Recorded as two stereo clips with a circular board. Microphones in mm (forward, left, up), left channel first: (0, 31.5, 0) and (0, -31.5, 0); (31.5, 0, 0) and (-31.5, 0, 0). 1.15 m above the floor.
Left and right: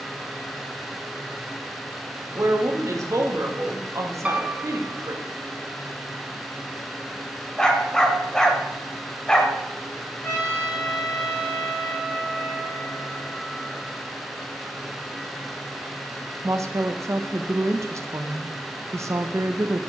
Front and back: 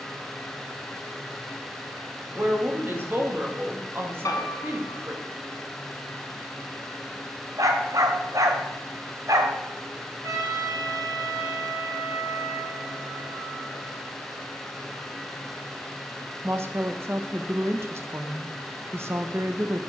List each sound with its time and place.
2.4 s a woman speaking: 125° right, 2.5 m
4.2 s a piano: 20° right, 0.9 m
7.6 s a dog barking: 165° left, 1.6 m
10.2 s a trumpet: 155° left, 6 m
16.4 s a woman speaking: 130° right, 0.7 m